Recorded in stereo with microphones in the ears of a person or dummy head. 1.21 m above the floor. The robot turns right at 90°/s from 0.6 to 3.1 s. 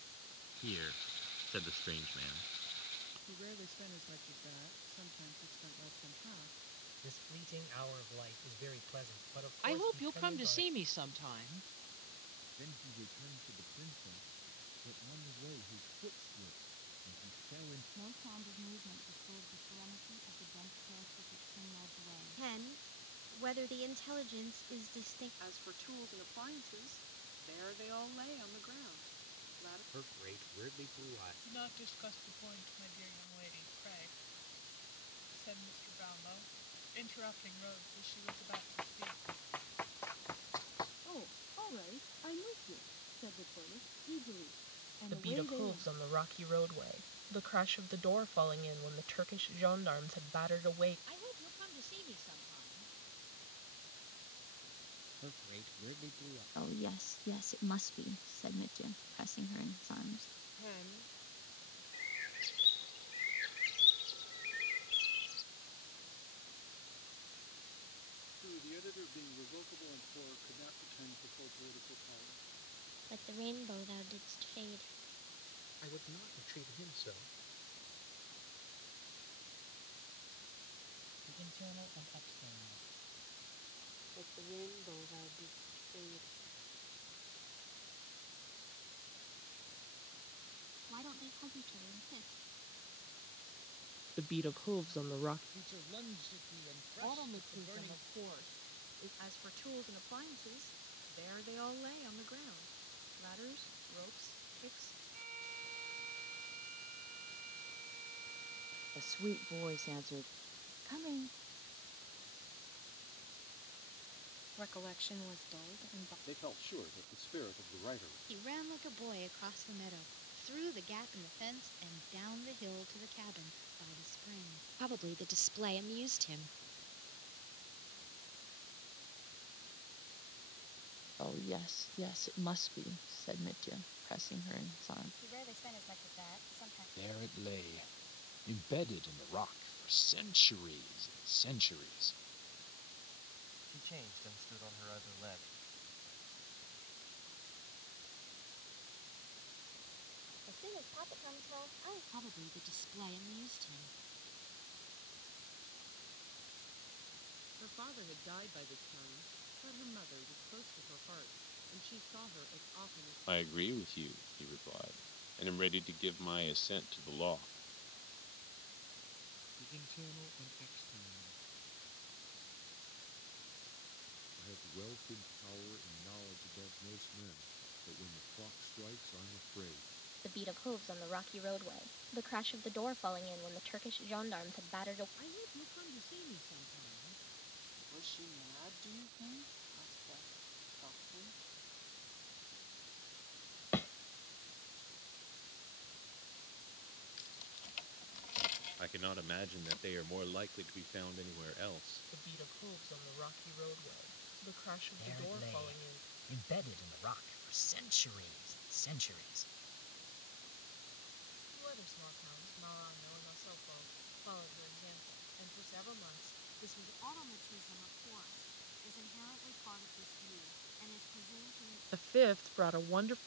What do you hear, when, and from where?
0.6 s a man speaking: 90° left; by 3.2 s 45° right (ahead or behind)
3.3 s a woman speaking: 45° right (ahead or behind)
7.0 s a man speaking: 60° right (ahead or behind)
9.6 s a woman speaking: 45° right (ahead or behind)
12.6 s a man speaking: 75° right (ahead or behind)
17.9 s a woman speaking: 30° right (ahead or behind)
22.4 s a woman speaking: 70° right (ahead or behind)
25.4 s a woman speaking: 90° right
29.9 s a man speaking: 55° right (ahead or behind)
31.4 s a woman speaking: 55° left (ahead or behind)
38.3 s running footsteps: 5° left (ahead or behind); by 41.0 s 25° left (ahead or behind)
41.0 s a woman speaking: 35° left (ahead or behind)
45.1 s a woman speaking: 75° right (ahead or behind)
51.1 s a woman speaking: 35° right (ahead or behind)
55.2 s a man speaking: 35° right (ahead or behind)
56.5 s a woman speaking: 85° left
60.6 s a woman speaking: 65° left (ahead or behind)
61.9 s a bird: 85° left
68.4 s a man speaking: 60° left (ahead or behind)
73.1 s a woman speaking: 35° right (ahead or behind)
75.8 s a man speaking: 60° left (ahead or behind)
81.3 s a man speaking: 60° right (ahead or behind)
84.2 s a woman speaking: 5° right (ahead or behind)
90.9 s a woman speaking: 30° right (ahead or behind)
94.2 s a woman speaking: centre (ahead or behind)
95.5 s a man speaking: 30° right (ahead or behind)
97.0 s a woman speaking: 60° right (ahead or behind)
99.2 s a woman speaking: 80° right
105.1 s a violin: 45° right (ahead or behind)
109.0 s a woman speaking: 15° right (ahead or behind)
114.6 s a woman speaking: 5° left (ahead or behind)
116.3 s a man speaking: 35° left (ahead or behind)
118.3 s a woman speaking: 45° right (ahead or behind)
124.8 s a woman speaking: 45° right (ahead or behind)
131.2 s a woman speaking: 20° left (ahead or behind)
135.2 s a woman speaking: 15° left (ahead or behind)
137.0 s a man speaking: 25° left (ahead or behind)
143.7 s a man speaking: 15° right (ahead or behind)
150.5 s a woman speaking: 40° right (ahead or behind)
152.1 s a woman speaking: 30° right (ahead or behind)
157.6 s a woman speaking: 30° right (ahead or behind)
163.3 s a man speaking: 30° left (ahead or behind)
169.6 s a man speaking: 10° left (ahead or behind)
174.4 s a man speaking: 15° left (ahead or behind)
180.2 s a woman speaking: 5° left (ahead or behind)
185.2 s a woman speaking: 55° left (ahead or behind)
187.9 s a woman speaking: 30° right (ahead or behind)
193.7 s a thud: 15° left (ahead or behind)
197.2 s keys jangling: 45° left (ahead or behind)
198.8 s a man speaking: 45° right (ahead or behind)
202.1 s a woman speaking: 80° left
205.0 s a man speaking: 80° left
211.6 s a woman speaking: 75° left (ahead or behind)
217.0 s a woman speaking: 15° left (ahead or behind)
221.9 s a woman speaking: 80° right